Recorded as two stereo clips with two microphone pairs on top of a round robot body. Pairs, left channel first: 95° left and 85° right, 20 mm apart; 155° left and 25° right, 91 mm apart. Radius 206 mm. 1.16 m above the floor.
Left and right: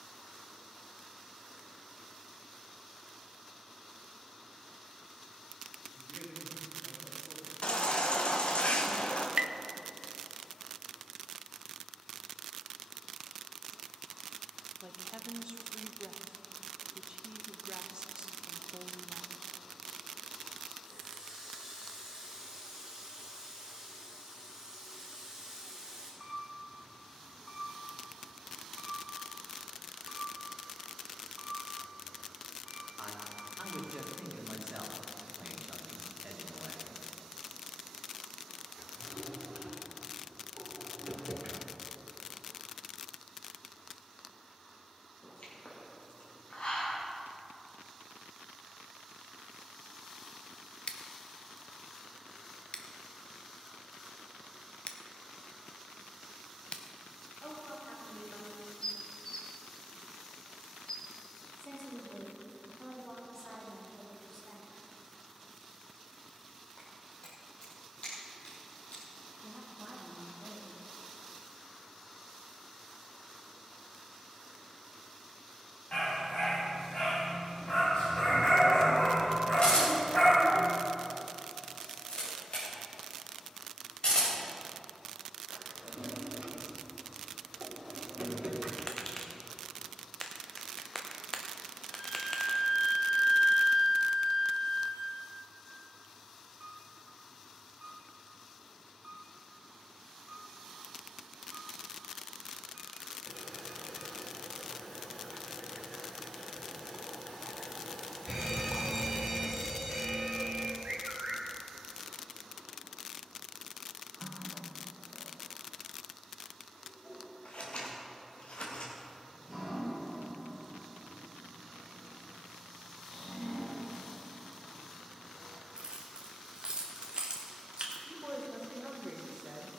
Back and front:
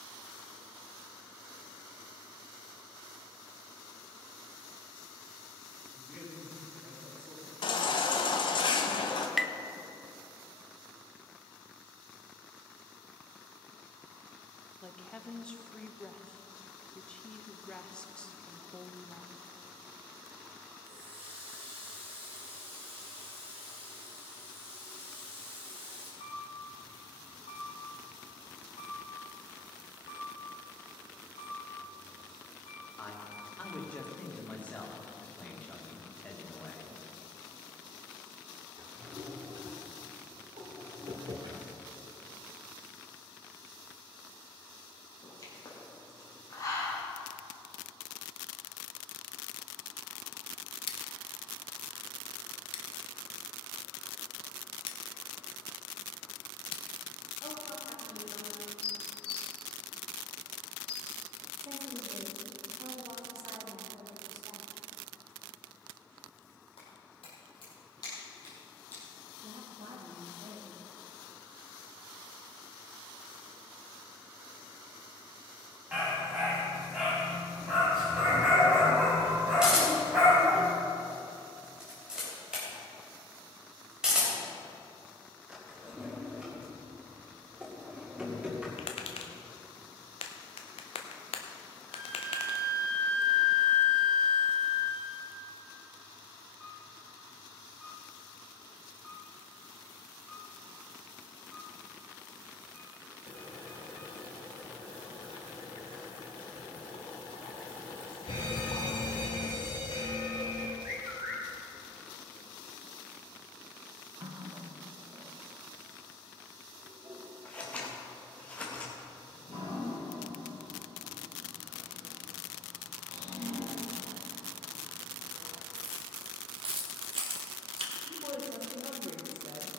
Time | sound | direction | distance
5.9 | a man speaking | 55° left | 3.5 m
7.6 | a baby crying | 120° left | 1.0 m
9.4 | tapping | 110° right | 0.7 m
14.8 | a woman speaking | 125° right | 0.9 m
20.8 | a running tap | 20° right | 4 m
26.2 | a camera shutter | 150° left | 3 m
33.0 | a man speaking | 130° right | 2 m
38.8 | a drawer | 70° right | 1.1 m
45.2 | a pop | 100° left | 3 m
50.9 | scissors | 130° left | 0.6 m
57.4 | a woman speaking | 115° left | 3.5 m
58.8 | dishes clattering | 140° left | 1.0 m
61.6 | a woman speaking | 25° left | 3 m
66.8 | footsteps | 145° left | 3.5 m
69.4 | a woman speaking | 45° right | 2 m
75.9 | a dog barking | 50° left | 4.5 m
79.6 | a camera shutter | 60° left | 3.5 m
85.5 | a drawer | 105° right | 2 m
88.8 | tapping | 160° left | 0.5 m
91.9 | a flute | 70° left | 5 m
96.6 | a camera shutter | 110° right | 1.5 m
103.3 | boiling | 160° left | 2.5 m
108.3 | an alarm | 165° right | 1.8 m
110.8 | a bird | 80° right | 2 m
114.2 | a running tap | 25° left | 0.8 m
117.5 | scissors | 80° left | 1.8 m
119.3 | dripping | 5° right | 5 m
125.8 | keys jangling | 40° right | 1.1 m
128.1 | a woman speaking | 45° right | 1.9 m